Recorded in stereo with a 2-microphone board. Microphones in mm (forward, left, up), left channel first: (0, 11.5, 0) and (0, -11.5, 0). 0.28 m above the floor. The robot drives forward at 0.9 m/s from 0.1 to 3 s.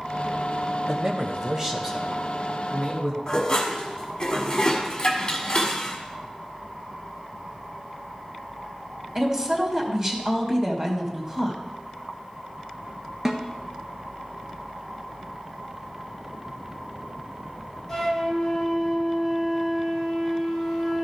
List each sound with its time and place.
0.9 s a man speaking: 25° right (ahead or behind), 0.9 m; by 3.2 s 10° right (ahead or behind), 2 m
3.3 s dishes clattering: 25° left (ahead or behind), 1.6 m
9.2 s a woman speaking: 20° right (ahead or behind), 2 m
13.2 s a snare drum: 25° right (ahead or behind), 1.4 m
17.9 s a flute: 5° left (ahead or behind), 3 m